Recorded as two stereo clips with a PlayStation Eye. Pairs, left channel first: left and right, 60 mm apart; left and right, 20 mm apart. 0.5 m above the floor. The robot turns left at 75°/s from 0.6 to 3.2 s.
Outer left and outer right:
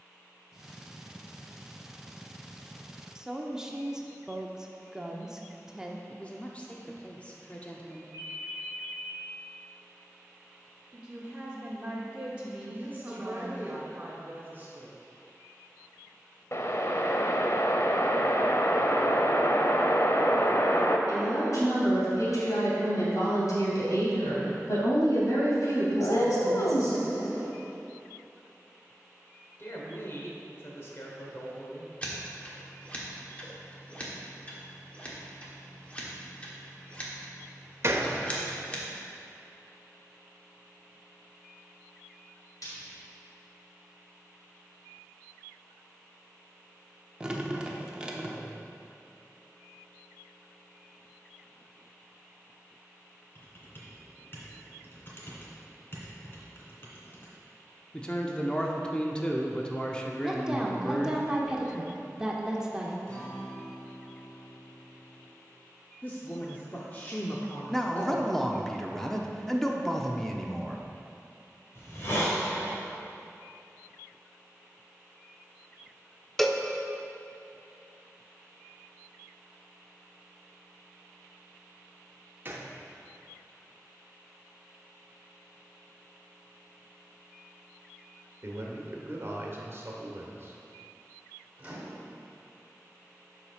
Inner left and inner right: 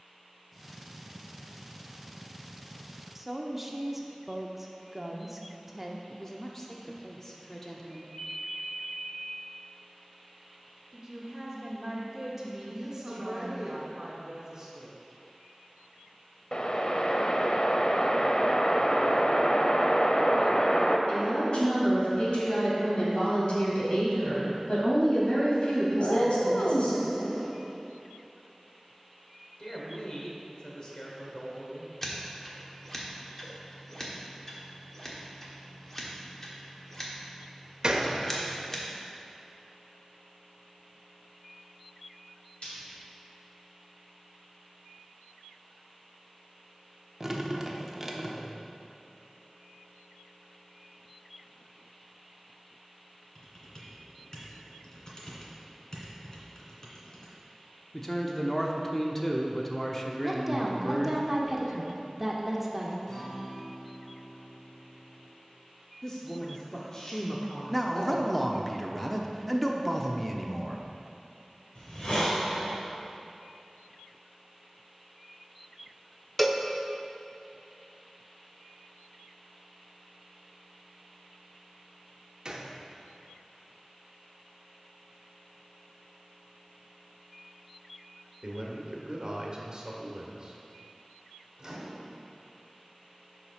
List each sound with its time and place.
3.1 s a woman speaking: 15° right (ahead or behind), 0.7 m; by 6.0 s 10° right (ahead or behind), 0.7 m
6.1 s a woman speaking: 20° left (ahead or behind), 0.7 m
8.1 s a ringtone: 70° left (ahead or behind), 1.7 m
10.9 s a woman speaking: 20° right (ahead or behind), 1.3 m
12.7 s a woman speaking: 30° right (ahead or behind), 2.5 m
16.5 s a whoosh: 50° left (ahead or behind), 0.6 m
21.1 s a woman speaking: 65° left (ahead or behind), 3 m
26.0 s a cat meowing: 60° left (ahead or behind), 1.1 m
29.6 s a man speaking: 40° left (ahead or behind), 1.6 m
32.0 s scissors: 20° left (ahead or behind), 1.3 m
37.8 s a gunshot: 45° right (ahead or behind), 0.9 m
42.6 s frying: 70° left (ahead or behind), 2.5 m
47.2 s dripping: 15° right (ahead or behind), 0.8 m
53.4 s typing on a keyboard: 35° left (ahead or behind), 2.0 m
57.9 s a man speaking: 15° left (ahead or behind), 0.8 m
60.2 s a woman speaking: 15° right (ahead or behind), 1.0 m
63.1 s a guitar: 25° left (ahead or behind), 1.8 m
66.0 s a woman speaking: 30° left (ahead or behind), 0.7 m
67.7 s a man speaking: 5° left (ahead or behind), 0.7 m
71.8 s a hiss: 45° left (ahead or behind), 2.5 m
76.4 s a cowbell: 5° left (ahead or behind), 0.6 m
82.5 s a gunshot: 40° right (ahead or behind), 0.8 m
88.4 s a man speaking: 45° right (ahead or behind), 1.3 m
91.6 s a microwave: 30° right (ahead or behind), 1.6 m